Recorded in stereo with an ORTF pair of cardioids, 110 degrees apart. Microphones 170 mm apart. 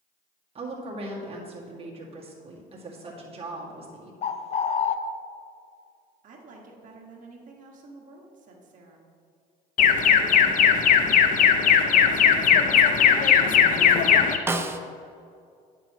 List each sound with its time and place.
0.6 s a woman speaking: 35° right, 2 m
4.2 s a bird: 45° left, 0.5 m
6.2 s a woman speaking: 50° right, 1.6 m
9.8 s an alarm: 55° left, 0.6 m
14.5 s a snare drum: 15° right, 0.5 m